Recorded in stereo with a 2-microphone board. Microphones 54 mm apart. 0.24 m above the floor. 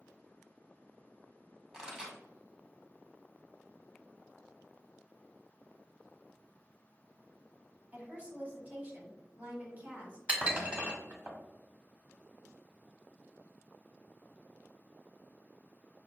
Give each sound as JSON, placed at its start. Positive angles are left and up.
{"t": 1.7, "sound": "a pop", "side_deg": -15, "distance_m": 1.3}
{"t": 7.9, "sound": "a woman speaking", "side_deg": -35, "distance_m": 1.2}
{"t": 10.3, "sound": "dishes clattering", "side_deg": -30, "distance_m": 1.1}